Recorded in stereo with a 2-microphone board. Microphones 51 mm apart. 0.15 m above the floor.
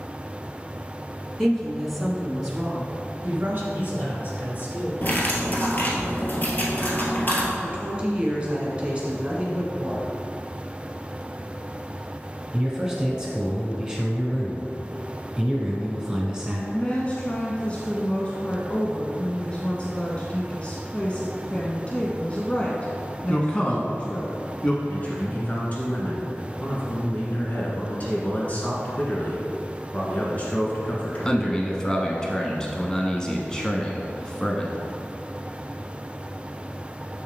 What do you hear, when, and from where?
1.4 s a woman speaking: 15° left (ahead or behind), 1.5 m; by 3.6 s 35° right (ahead or behind), 1.9 m
3.7 s a man speaking: 50° left (ahead or behind), 3 m
5.0 s cutlery clinking: 40° left (ahead or behind), 1.6 m
7.6 s a woman speaking: 25° right (ahead or behind), 1.6 m
12.5 s a man speaking: 15° right (ahead or behind), 1.3 m
16.7 s a woman speaking: 25° left (ahead or behind), 1.1 m
23.3 s a man speaking: 25° left (ahead or behind), 1.2 m
24.9 s a man speaking: 35° left (ahead or behind), 1.7 m
31.2 s a man speaking: 15° left (ahead or behind), 1.0 m